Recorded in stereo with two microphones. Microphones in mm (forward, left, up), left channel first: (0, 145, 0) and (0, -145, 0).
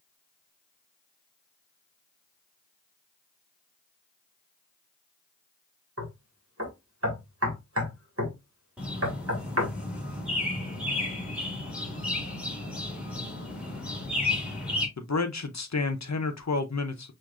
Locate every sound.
6.0 s knocking: 50° right (ahead or behind), 1.7 m
8.8 s a bird: 5° right (ahead or behind), 1.7 m
15.0 s a man speaking: 65° left (ahead or behind), 0.7 m